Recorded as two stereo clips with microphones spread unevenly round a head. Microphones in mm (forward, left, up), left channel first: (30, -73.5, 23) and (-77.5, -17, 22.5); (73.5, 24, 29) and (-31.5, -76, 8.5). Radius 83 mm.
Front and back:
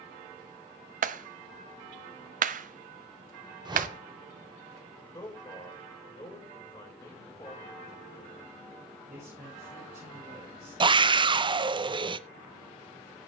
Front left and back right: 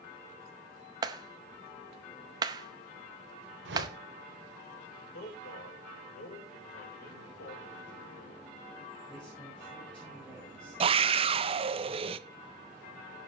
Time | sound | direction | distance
1.0 | a clap | 160° left | 0.7 m
3.6 | a whoosh | 155° right | 1.5 m
5.1 | a man speaking | 40° left | 4.5 m
9.1 | a man speaking | 125° left | 6 m
10.8 | a scream | 170° right | 0.7 m